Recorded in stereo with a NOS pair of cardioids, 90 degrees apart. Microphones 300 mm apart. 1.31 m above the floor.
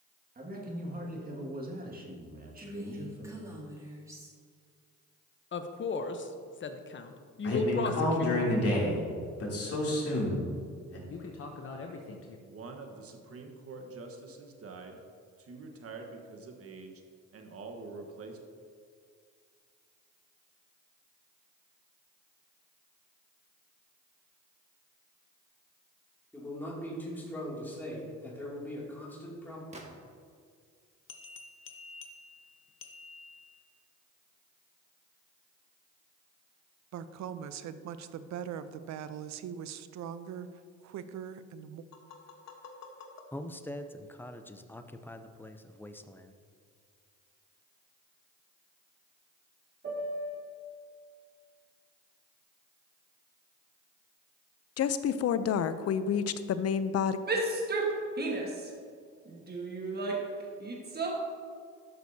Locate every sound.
0.3 s a man speaking: 30° right, 2.0 m
2.6 s a woman speaking: 10° right, 2.5 m
5.5 s a woman speaking: 40° left, 0.9 m
7.4 s a man speaking: 50° left, 3 m
11.1 s a man speaking: 45° left, 0.8 m
12.5 s a man speaking: 50° right, 1.3 m
26.3 s a man speaking: 5° left, 2.5 m
29.7 s a gunshot: 25° right, 1.5 m
31.1 s a bell: 40° left, 0.8 m
36.9 s a woman speaking: 65° right, 0.6 m
41.9 s tapping: 60° left, 1.2 m
43.3 s a man speaking: 5° left, 0.6 m
49.8 s a piano: 35° right, 1.6 m
54.8 s a woman speaking: 55° left, 0.5 m
57.3 s a shout: 35° right, 1.4 m